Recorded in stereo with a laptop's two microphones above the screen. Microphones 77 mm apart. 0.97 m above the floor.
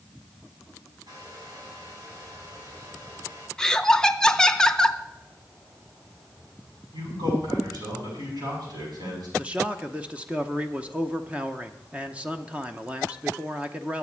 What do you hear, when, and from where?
1.1 s a hair dryer: 55° right (ahead or behind), 6 m
3.6 s laughter: 10° left (ahead or behind), 0.8 m
6.9 s a man speaking: 70° right (ahead or behind), 7.5 m
9.4 s a man speaking: 20° right (ahead or behind), 0.8 m